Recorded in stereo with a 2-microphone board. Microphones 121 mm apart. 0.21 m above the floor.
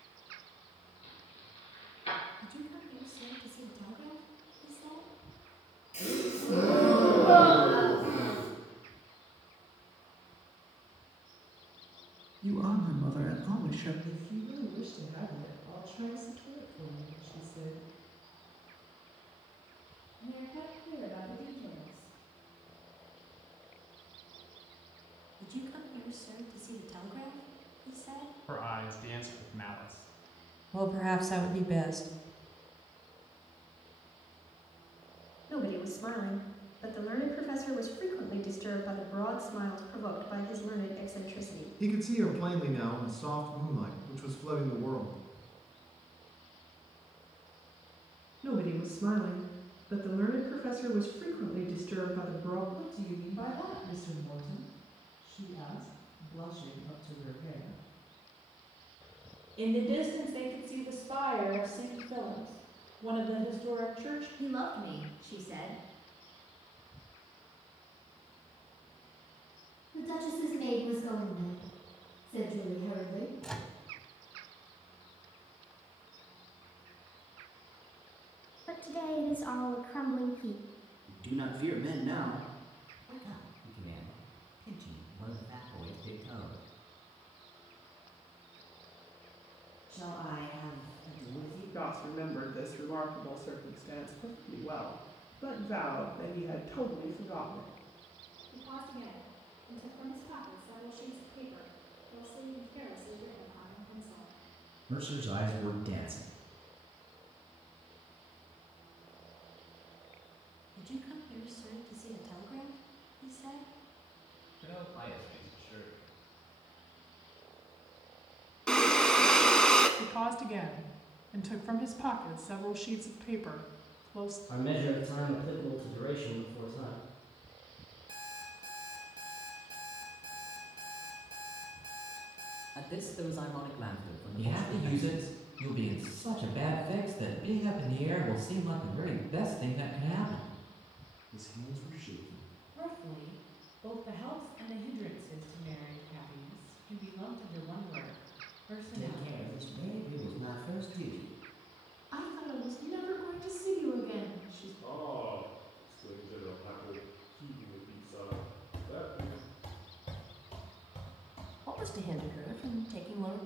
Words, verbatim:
Did you come here soon to see the telegraph? He said. You are my mother and always shall. If you really wish to have it, I'll try to secure it for you, she said. We are quite clear about the details. Did you come here, sir, to see the telegraph? He said. Her eyes danced with malice. Well, perhaps that would be best. Nobody was smiling, but the learned professor was frequently disturbed by the broad smiles provoked by his learned eccentricity. He could see her plainly now in the soft moonlight which was flooding the world. Nobody was smiling, but the learned professor was frequently disturbed by the broad... What do you mean by that, Mister Morton? She asked, blushing up to her hair. In the distance they could see the spire of Saint Philip's, one of the historic church. He loved me, she said. The Duchess's maid was going now, said Julie hurriedly. But today it is all a crumbling heap. Do not fear men now. Wake up, he commanded, pinching one of the fat boy's big toes. Shall I have a deal with you? Goss remembered this remarkable circumstance perfectly well, but vowed that he had totally forgotten it. He paused again, and took from his pocket several sheets of paper, closely and carelessly written upon in pencil. Mercer's eyes were dancing. Did you come here, sir, to see the telegraph? He said. No, I have been sure. He paused again, and took from his pocket several sheets of paper, close. I measure the time applicable to duration before time. At this, there was ironic laughter from the. You have to use it. You'll be in such a bad fix that being up in the air will seem like the very best thing that can happen. His hands were shaking. Roughly, both the helps and the hindrances to married happiness can be lumped under one word. Personality. Take care of this, babe. It was my first duty. I thought I was never going to see you again. She's. Ah, exclaimed General Hackle, heaving a deep sigh. That. What was to hinder her from taking one of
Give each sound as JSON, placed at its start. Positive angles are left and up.
{"t": 1.0, "sound": "keys jangling", "side_deg": 70, "distance_m": 3.0}
{"t": 2.4, "sound": "a woman speaking", "side_deg": -55, "distance_m": 2.0}
{"t": 5.9, "sound": "a gasp", "side_deg": 75, "distance_m": 3.0}
{"t": 12.4, "sound": "a man speaking", "side_deg": -35, "distance_m": 1.2}
{"t": 14.0, "sound": "a woman speaking", "side_deg": -55, "distance_m": 2.5}
{"t": 20.2, "sound": "a woman speaking", "side_deg": 50, "distance_m": 4.5}
{"t": 25.4, "sound": "a woman speaking", "side_deg": -35, "distance_m": 1.5}
{"t": 28.5, "sound": "a man speaking", "side_deg": 20, "distance_m": 1.2}
{"t": 30.7, "sound": "a woman speaking", "side_deg": 0, "distance_m": 1.0}
{"t": 35.5, "sound": "a woman speaking", "side_deg": 30, "distance_m": 1.6}
{"t": 41.8, "sound": "a man speaking", "side_deg": 0, "distance_m": 1.9}
{"t": 48.4, "sound": "a woman speaking", "side_deg": -15, "distance_m": 1.9}
{"t": 52.7, "sound": "a woman speaking", "side_deg": 35, "distance_m": 1.6}
{"t": 59.6, "sound": "a woman speaking", "side_deg": -55, "distance_m": 3.0}
{"t": 64.4, "sound": "a woman speaking", "side_deg": -30, "distance_m": 2.5}
{"t": 69.9, "sound": "a woman speaking", "side_deg": 70, "distance_m": 4.5}
{"t": 73.4, "sound": "a microwave", "side_deg": 5, "distance_m": 0.8}
{"t": 78.7, "sound": "a woman speaking", "side_deg": 15, "distance_m": 1.4}
{"t": 81.1, "sound": "a man speaking", "side_deg": -50, "distance_m": 1.6}
{"t": 83.1, "sound": "a man speaking", "side_deg": -35, "distance_m": 1.8}
{"t": 89.9, "sound": "a woman speaking", "side_deg": 30, "distance_m": 1.8}
{"t": 91.7, "sound": "a woman speaking", "side_deg": 30, "distance_m": 2.5}
{"t": 98.5, "sound": "a woman speaking", "side_deg": -55, "distance_m": 4.0}
{"t": 104.9, "sound": "a man speaking", "side_deg": -50, "distance_m": 2.5}
{"t": 110.8, "sound": "a woman speaking", "side_deg": -5, "distance_m": 2.0}
{"t": 114.6, "sound": "a man speaking", "side_deg": 25, "distance_m": 2.0}
{"t": 118.7, "sound": "breathing", "side_deg": 5, "distance_m": 0.5}
{"t": 120.0, "sound": "a woman speaking", "side_deg": -5, "distance_m": 1.0}
{"t": 124.5, "sound": "a man speaking", "side_deg": 50, "distance_m": 1.5}
{"t": 128.1, "sound": "an alarm clock", "side_deg": -35, "distance_m": 1.7}
{"t": 132.8, "sound": "a man speaking", "side_deg": 20, "distance_m": 1.1}
{"t": 134.4, "sound": "a man speaking", "side_deg": -60, "distance_m": 2.5}
{"t": 141.3, "sound": "a man speaking", "side_deg": 0, "distance_m": 1.6}
{"t": 142.8, "sound": "a woman speaking", "side_deg": -25, "distance_m": 2.5}
{"t": 148.9, "sound": "a woman speaking", "side_deg": -65, "distance_m": 3.5}
{"t": 152.1, "sound": "a woman speaking", "side_deg": -35, "distance_m": 1.7}
{"t": 154.8, "sound": "a man speaking", "side_deg": 65, "distance_m": 4.0}
{"t": 158.3, "sound": "footsteps", "side_deg": 75, "distance_m": 1.7}
{"t": 161.7, "sound": "a woman speaking", "side_deg": -15, "distance_m": 1.0}